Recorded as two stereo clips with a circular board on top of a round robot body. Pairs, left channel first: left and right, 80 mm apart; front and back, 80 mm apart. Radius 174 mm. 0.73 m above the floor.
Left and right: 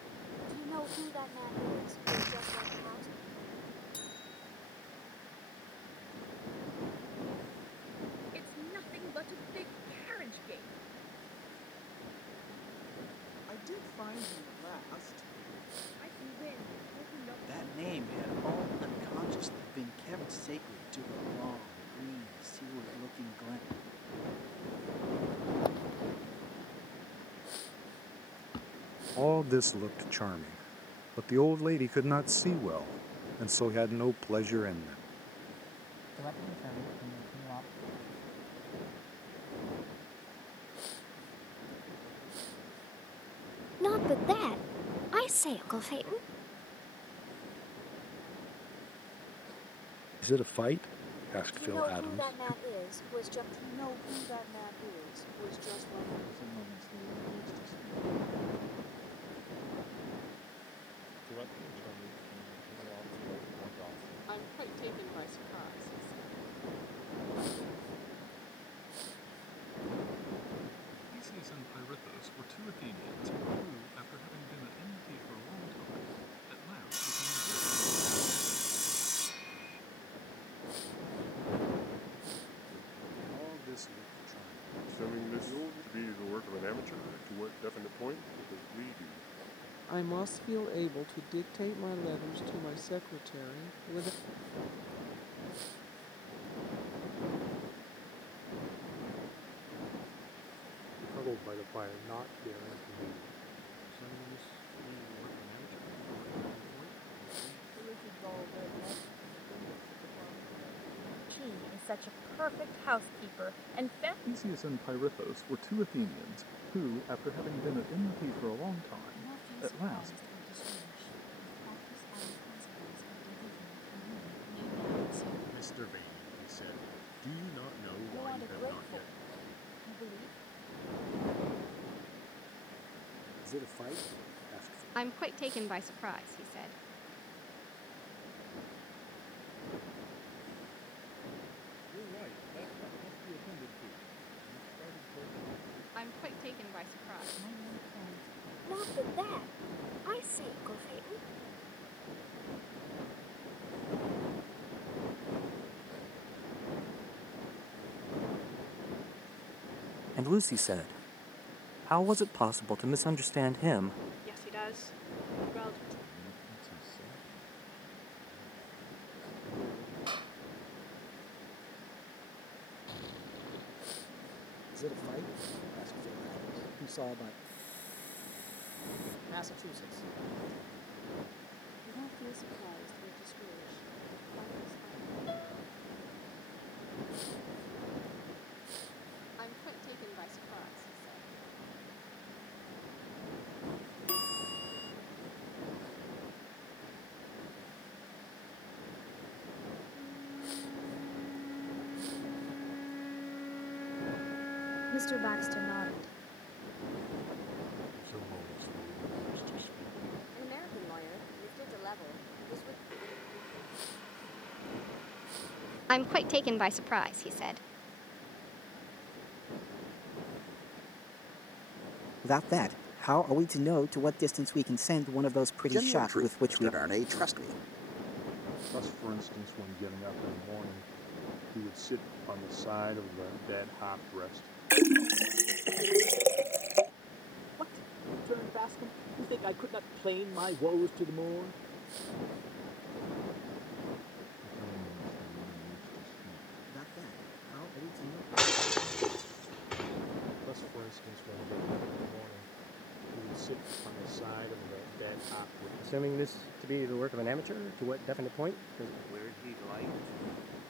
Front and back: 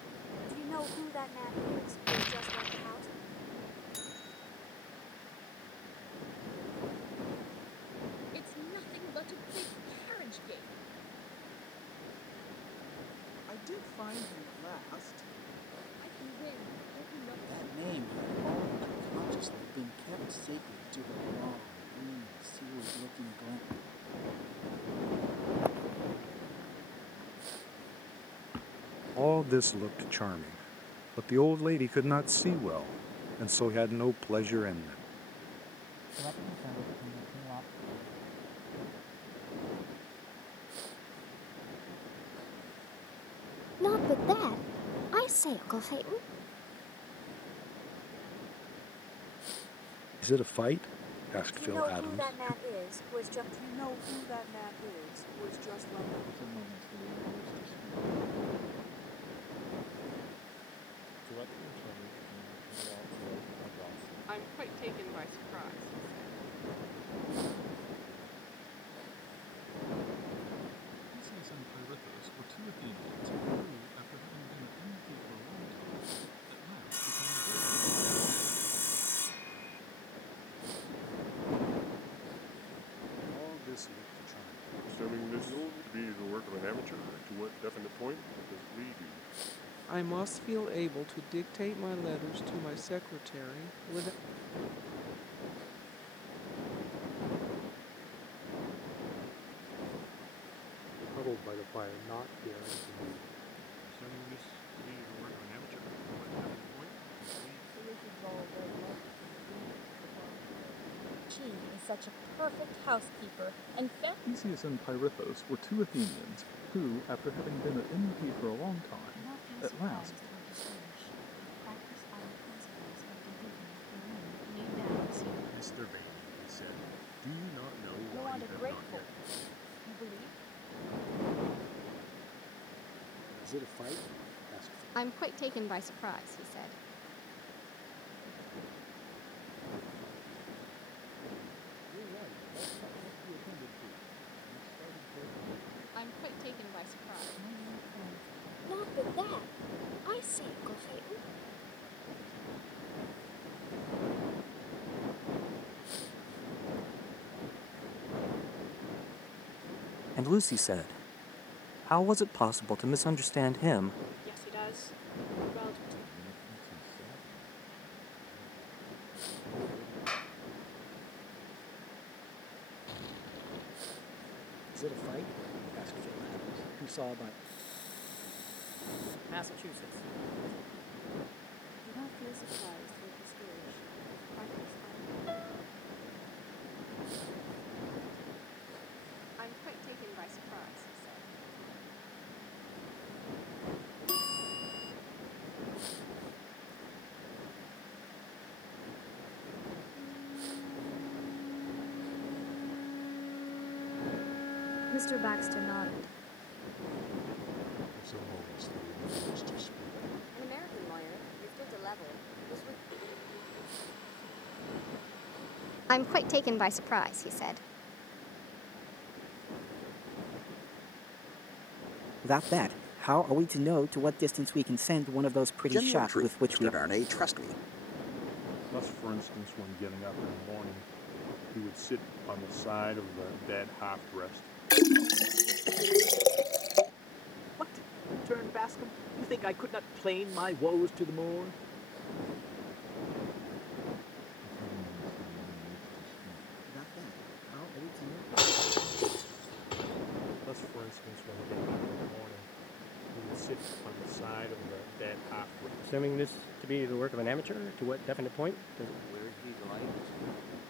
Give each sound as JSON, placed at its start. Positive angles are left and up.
{"t": 0.5, "sound": "a woman speaking", "azimuth_deg": -60}
{"t": 2.1, "sound": "an explosion", "azimuth_deg": -65}
{"t": 3.9, "sound": "a buzzer", "azimuth_deg": 95}
{"t": 8.3, "sound": "a woman speaking", "azimuth_deg": -20}
{"t": 13.5, "sound": "a woman speaking", "azimuth_deg": 50}
{"t": 16.0, "sound": "a woman speaking", "azimuth_deg": -25}
{"t": 17.5, "sound": "a man speaking", "azimuth_deg": -170}
{"t": 23.7, "sound": "a thud", "azimuth_deg": 120}
{"t": 29.2, "sound": "a man speaking", "azimuth_deg": -130}
{"t": 36.2, "sound": "a man speaking", "azimuth_deg": 145}
{"t": 43.8, "sound": "a woman speaking", "azimuth_deg": 0}
{"t": 50.2, "sound": "a man speaking", "azimuth_deg": 45}
{"t": 51.5, "sound": "a woman speaking", "azimuth_deg": 125}
{"t": 53.5, "sound": "a woman speaking", "azimuth_deg": 60}
{"t": 56.2, "sound": "a man speaking", "azimuth_deg": 110}
{"t": 61.3, "sound": "a man speaking", "azimuth_deg": 10}
{"t": 64.3, "sound": "a woman speaking", "azimuth_deg": 105}
{"t": 71.1, "sound": "a man speaking", "azimuth_deg": 175}
{"t": 76.9, "sound": "sawing", "azimuth_deg": -10}
{"t": 83.3, "sound": "a man speaking", "azimuth_deg": -45}
{"t": 84.8, "sound": "a man speaking", "azimuth_deg": 130}
{"t": 89.9, "sound": "a woman speaking", "azimuth_deg": 95}
{"t": 101.0, "sound": "a man speaking", "azimuth_deg": -35}
{"t": 103.9, "sound": "a man speaking", "azimuth_deg": 95}
{"t": 107.8, "sound": "a woman speaking", "azimuth_deg": -155}
{"t": 111.3, "sound": "a woman speaking", "azimuth_deg": -160}
{"t": 114.2, "sound": "a man speaking", "azimuth_deg": -45}
{"t": 119.1, "sound": "a woman speaking", "azimuth_deg": 105}
{"t": 125.5, "sound": "a man speaking", "azimuth_deg": 135}
{"t": 128.1, "sound": "a woman speaking", "azimuth_deg": 80}
{"t": 133.4, "sound": "a man speaking", "azimuth_deg": -145}
{"t": 134.9, "sound": "a woman speaking", "azimuth_deg": -15}
{"t": 141.9, "sound": "a man speaking", "azimuth_deg": 165}
{"t": 145.9, "sound": "a woman speaking", "azimuth_deg": -15}
{"t": 147.4, "sound": "a woman speaking", "azimuth_deg": -175}
{"t": 148.7, "sound": "a woman speaking", "azimuth_deg": -25}
{"t": 160.2, "sound": "a man speaking", "azimuth_deg": -45}
{"t": 164.2, "sound": "a woman speaking", "azimuth_deg": 10}
{"t": 166.1, "sound": "a man speaking", "azimuth_deg": 110}
{"t": 170.1, "sound": "a clap", "azimuth_deg": -80}
{"t": 172.9, "sound": "an explosion", "azimuth_deg": 50}
{"t": 174.8, "sound": "a man speaking", "azimuth_deg": 100}
{"t": 177.4, "sound": "a running tap", "azimuth_deg": 25}
{"t": 179.3, "sound": "a woman speaking", "azimuth_deg": -120}
{"t": 181.8, "sound": "a woman speaking", "azimuth_deg": 65}
{"t": 185.3, "sound": "a piano", "azimuth_deg": 110}
{"t": 189.4, "sound": "a woman speaking", "azimuth_deg": 125}
{"t": 194.1, "sound": "a bell", "azimuth_deg": 20}
{"t": 199.9, "sound": "a flute", "azimuth_deg": 20}
{"t": 204.9, "sound": "a woman speaking", "azimuth_deg": 55}
{"t": 208.0, "sound": "a man speaking", "azimuth_deg": -25}
{"t": 210.3, "sound": "a woman speaking", "azimuth_deg": 45}
{"t": 212.9, "sound": "a blender", "azimuth_deg": 10}
{"t": 215.9, "sound": "a woman speaking", "azimuth_deg": -20}
{"t": 222.2, "sound": "a man speaking", "azimuth_deg": 130}
{"t": 225.7, "sound": "a man speaking", "azimuth_deg": -45}
{"t": 228.7, "sound": "a man speaking", "azimuth_deg": -55}
{"t": 234.7, "sound": "a splash", "azimuth_deg": -35}
{"t": 237.6, "sound": "a man speaking", "azimuth_deg": -95}
{"t": 244.4, "sound": "a man speaking", "azimuth_deg": 165}
{"t": 246.7, "sound": "a man speaking", "azimuth_deg": 40}
{"t": 248.3, "sound": "breaking glass", "azimuth_deg": 10}
{"t": 250.5, "sound": "a man speaking", "azimuth_deg": -55}
{"t": 255.8, "sound": "a man speaking", "azimuth_deg": -55}
{"t": 259.1, "sound": "a man speaking", "azimuth_deg": -30}